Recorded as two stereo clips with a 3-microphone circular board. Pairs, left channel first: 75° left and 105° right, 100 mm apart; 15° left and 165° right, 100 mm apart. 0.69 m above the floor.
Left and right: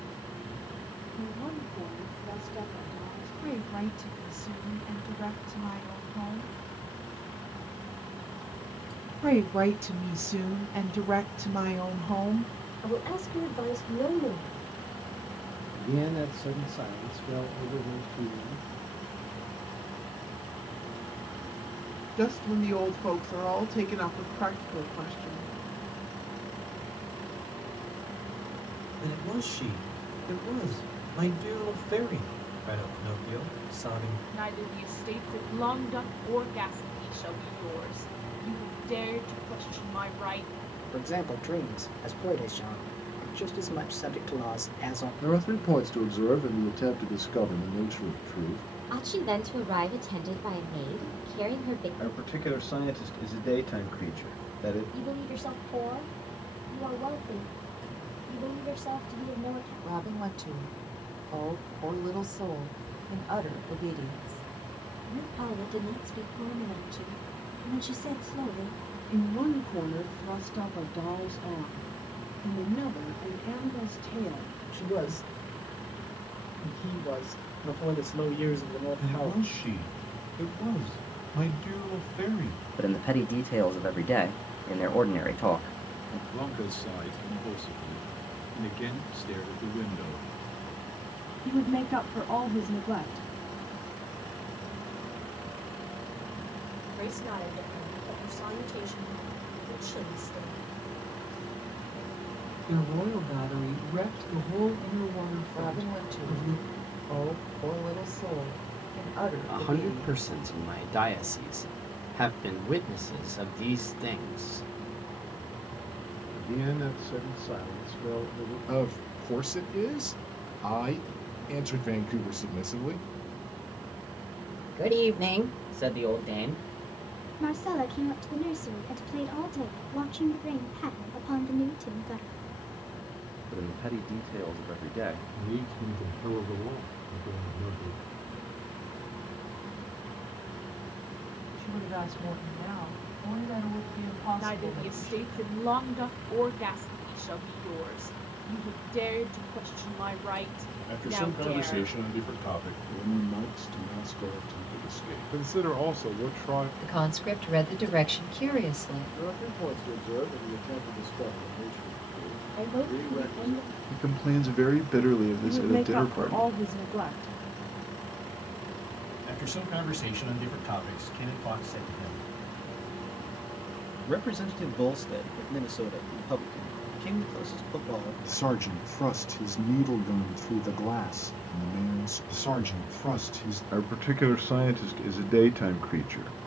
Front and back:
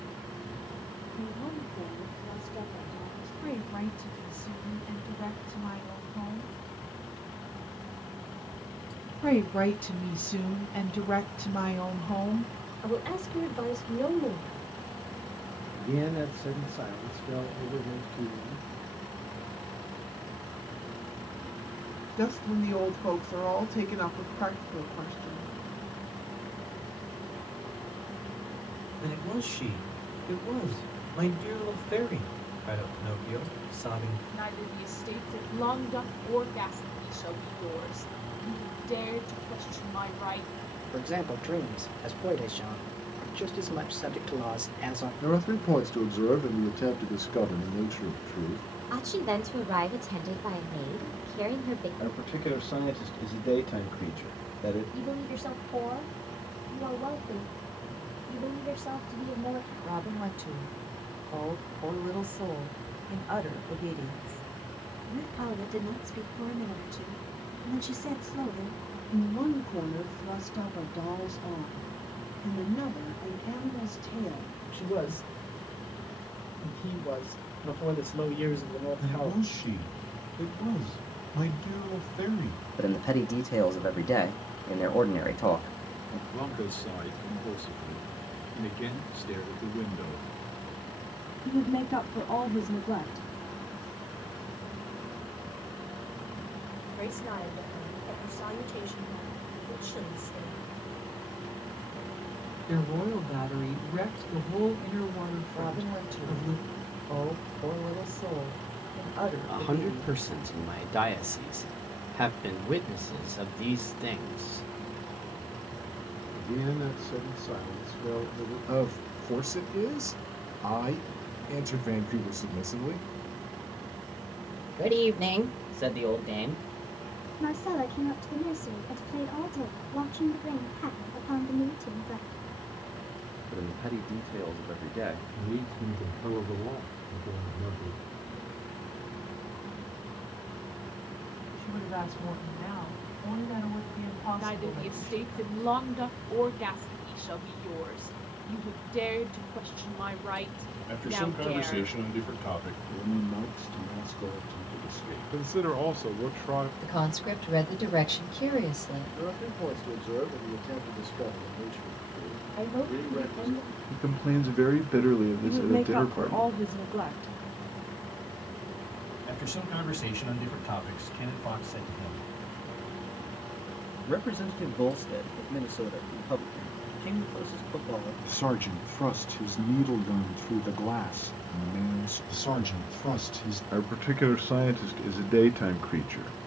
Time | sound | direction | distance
1.1 | a woman speaking | 10° left | 1.0 m
3.4 | a woman speaking | 30° right | 0.9 m
9.2 | a woman speaking | 50° right | 0.9 m
12.8 | a woman speaking | 95° left | 1.0 m
15.7 | a man speaking | 105° right | 0.6 m
22.2 | a woman speaking | straight ahead | 0.8 m
29.0 | a man speaking | 60° right | 1.7 m
34.3 | a woman speaking | 30° right | 1.0 m
40.9 | a man speaking | 120° left | 0.7 m
45.2 | a man speaking | 50° left | 0.7 m
48.9 | a woman speaking | 125° right | 0.8 m
52.0 | a man speaking | 40° left | 1.1 m
54.9 | a woman speaking | 115° right | 1.1 m
59.9 | a woman speaking | 105° right | 0.9 m
65.1 | a woman speaking | 115° right | 1.5 m
69.1 | a woman speaking | 15° left | 0.9 m
74.7 | a man speaking | 55° left | 1.1 m
79.0 | a man speaking | 5° left | 1.4 m
82.8 | a man speaking | 20° left | 0.7 m
86.3 | a man speaking | 35° left | 1.1 m
91.5 | a woman speaking | 30° right | 1.7 m
97.0 | a woman speaking | 50° right | 1.7 m
102.7 | a woman speaking | 70° right | 1.4 m
105.5 | a woman speaking | 170° right | 0.9 m
109.5 | a man speaking | 130° right | 0.7 m
116.3 | a man speaking | 155° right | 1.1 m
118.7 | a man speaking | straight behind | 0.6 m
124.8 | a man speaking | 135° right | 0.9 m
127.4 | a woman speaking | 25° right | 1.0 m
133.5 | a man speaking | 145° right | 0.5 m
135.3 | a man speaking | 115° right | 1.2 m
141.6 | a woman speaking | 50° right | 1.8 m
144.4 | a woman speaking | 115° right | 0.6 m
150.9 | a man speaking | 90° left | 1.0 m
152.9 | a man speaking | 20° right | 1.2 m
155.3 | a man speaking | 130° right | 0.5 m
156.8 | a woman speaking | 10° right | 1.4 m
159.2 | a man speaking | 110° left | 0.9 m
162.6 | a woman speaking | 80° right | 1.2 m
163.9 | a man speaking | 170° left | 0.6 m
165.4 | a woman speaking | 130° right | 0.7 m
169.2 | a man speaking | 50° right | 1.7 m
174.1 | a man speaking | 10° left | 0.6 m
178.2 | a man speaking | 60° left | 0.5 m
182.3 | a man speaking | 15° left | 1.4 m
183.7 | a man speaking | 135° right | 0.5 m